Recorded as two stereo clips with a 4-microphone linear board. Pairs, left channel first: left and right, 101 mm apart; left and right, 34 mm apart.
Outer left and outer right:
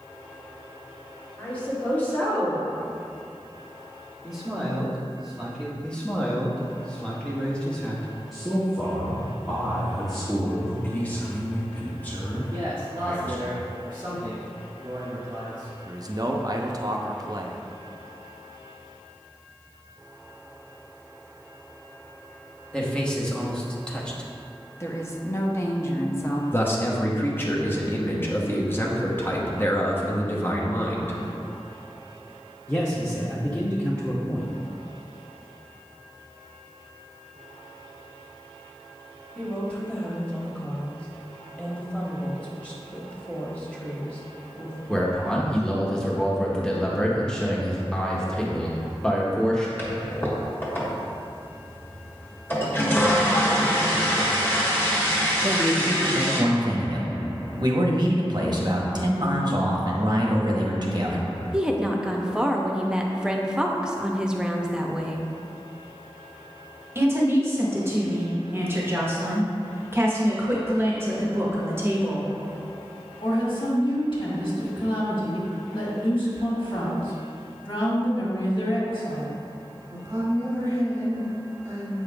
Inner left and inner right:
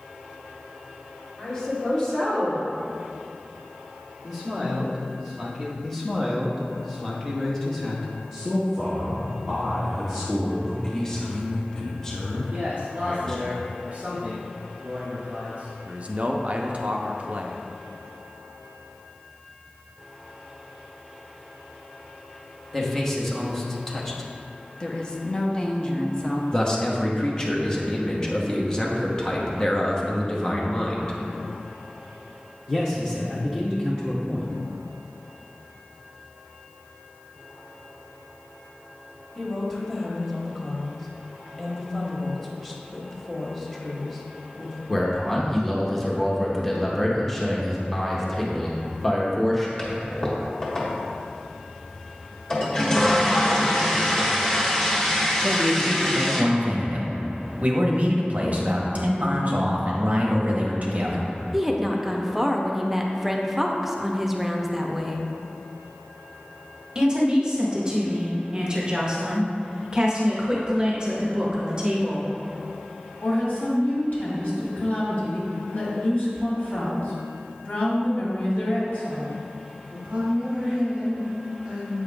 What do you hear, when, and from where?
1.4 s a woman speaking: 20° left (ahead or behind), 2 m
4.2 s a man speaking: 5° right (ahead or behind), 1.8 m
5.8 s a man speaking: 10° left (ahead or behind), 0.8 m
8.3 s a man speaking: centre (ahead or behind), 1.4 m
10.8 s a man speaking: 15° left (ahead or behind), 0.7 m
12.5 s a man speaking: 45° right (ahead or behind), 1.7 m
15.9 s a man speaking: 40° right (ahead or behind), 0.5 m
22.7 s a man speaking: 10° left (ahead or behind), 0.9 m
24.8 s a woman speaking: 25° left (ahead or behind), 0.8 m
26.5 s a man speaking: 20° left (ahead or behind), 0.9 m
32.7 s a man speaking: 10° left (ahead or behind), 0.7 m
39.4 s a woman speaking: 10° left (ahead or behind), 1.2 m
44.9 s a man speaking: 5° left (ahead or behind), 0.9 m
49.8 s a toilet flushing: 20° left (ahead or behind), 1.2 m
55.4 s a man speaking: 45° right (ahead or behind), 0.9 m
61.5 s a woman speaking: 10° right (ahead or behind), 0.6 m
67.0 s a woman speaking: 25° right (ahead or behind), 0.9 m
73.2 s a woman speaking: 55° left (ahead or behind), 1.7 m
79.9 s a woman speaking: 35° right (ahead or behind), 1.8 m